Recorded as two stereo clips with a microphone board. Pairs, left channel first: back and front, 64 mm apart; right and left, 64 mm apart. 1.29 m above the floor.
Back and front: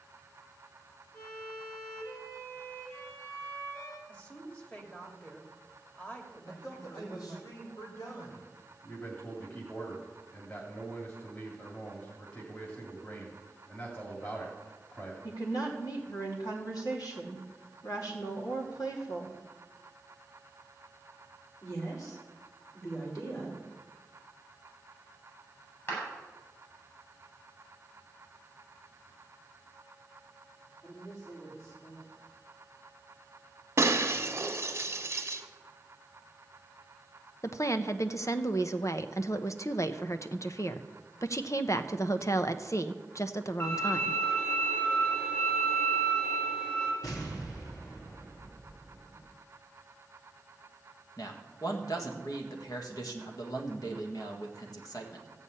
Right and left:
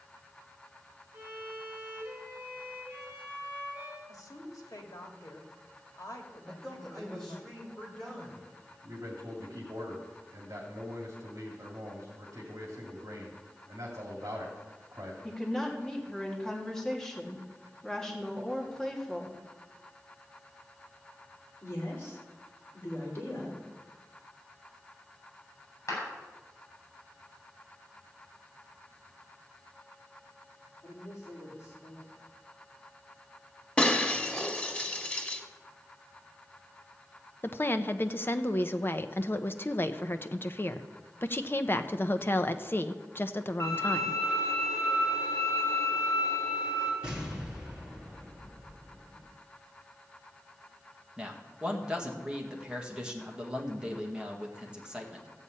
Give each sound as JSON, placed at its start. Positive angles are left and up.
{"t": 1.1, "sound": "a violin", "azimuth_deg": 150, "distance_m": 4.0}
{"t": 4.1, "sound": "a woman speaking", "azimuth_deg": -115, "distance_m": 2.5}
{"t": 6.5, "sound": "a man speaking", "azimuth_deg": -170, "distance_m": 4.5}
{"t": 8.8, "sound": "a man speaking", "azimuth_deg": 125, "distance_m": 2.5}
{"t": 15.2, "sound": "a woman speaking", "azimuth_deg": -170, "distance_m": 2.5}
{"t": 21.6, "sound": "a woman speaking", "azimuth_deg": -140, "distance_m": 4.5}
{"t": 25.9, "sound": "a clap", "azimuth_deg": -130, "distance_m": 6.5}
{"t": 30.8, "sound": "a man speaking", "azimuth_deg": -135, "distance_m": 3.0}
{"t": 33.8, "sound": "breaking glass", "azimuth_deg": -20, "distance_m": 1.4}
{"t": 37.4, "sound": "a woman speaking", "azimuth_deg": -145, "distance_m": 0.7}
{"t": 43.6, "sound": "a violin", "azimuth_deg": -130, "distance_m": 7.0}
{"t": 47.0, "sound": "an explosion", "azimuth_deg": 165, "distance_m": 3.5}
{"t": 51.2, "sound": "a man speaking", "azimuth_deg": 165, "distance_m": 1.9}